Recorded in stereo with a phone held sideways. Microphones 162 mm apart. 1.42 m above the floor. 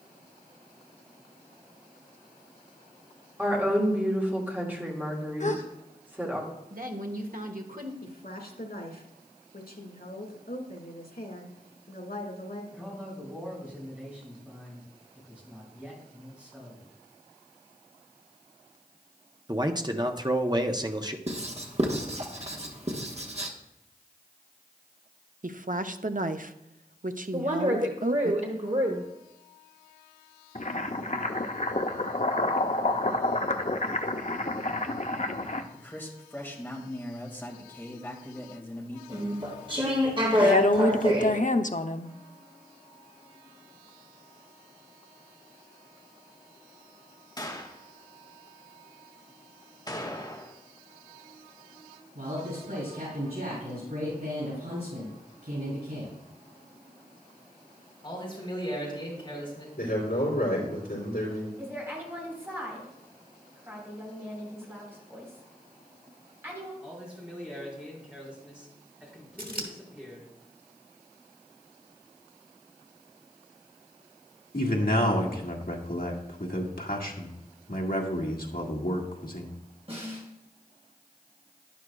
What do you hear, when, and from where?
3.4 s a woman speaking: 10° right (ahead or behind), 2 m
5.4 s a gasp: 50° left (ahead or behind), 0.7 m
6.7 s a woman speaking: 65° right (ahead or behind), 1.4 m
8.0 s a woman speaking: 75° left (ahead or behind), 1.9 m
12.7 s a man speaking: 5° right (ahead or behind), 6 m
19.5 s a man speaking: 25° right (ahead or behind), 0.8 m
21.3 s writing: 45° right (ahead or behind), 1.2 m
25.4 s a woman speaking: 60° right (ahead or behind), 0.6 m
27.3 s a woman speaking: 45° right (ahead or behind), 0.9 m
30.6 s boiling: 50° left (ahead or behind), 0.6 m
35.7 s a man speaking: 15° left (ahead or behind), 2.0 m
39.1 s chewing: 35° right (ahead or behind), 3 m
40.4 s a woman speaking: 55° left (ahead or behind), 0.6 m
47.4 s a gunshot: 25° left (ahead or behind), 1.5 m
52.1 s a man speaking: 80° right, 4 m
58.0 s a man speaking: 30° left (ahead or behind), 4 m
59.8 s a man speaking: 65° left (ahead or behind), 4 m
61.6 s a woman speaking: 15° right (ahead or behind), 4 m
66.8 s a man speaking: 5° right (ahead or behind), 5 m
69.4 s scissors: 70° right (ahead or behind), 1.5 m
74.5 s a man speaking: 70° left (ahead or behind), 1.6 m
79.9 s a snare drum: 40° right (ahead or behind), 5 m